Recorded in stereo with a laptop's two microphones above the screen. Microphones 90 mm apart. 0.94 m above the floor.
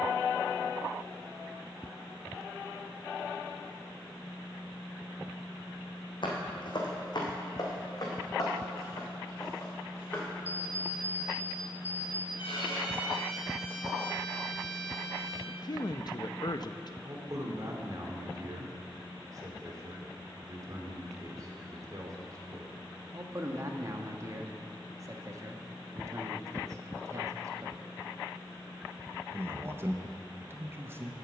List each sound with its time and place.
6.2 s footsteps: 65° left (ahead or behind), 3 m; by 10.2 s 25° left (ahead or behind), 5 m
10.4 s an alarm clock: 25° left (ahead or behind), 1.3 m
12.4 s a violin: 80° left, 3.5 m
15.5 s a man speaking: 50° left (ahead or behind), 0.7 m
17.0 s a man speaking: 40° right (ahead or behind), 2.5 m
23.1 s a man speaking: 35° right (ahead or behind), 1.4 m
29.3 s a man speaking: 25° right (ahead or behind), 0.7 m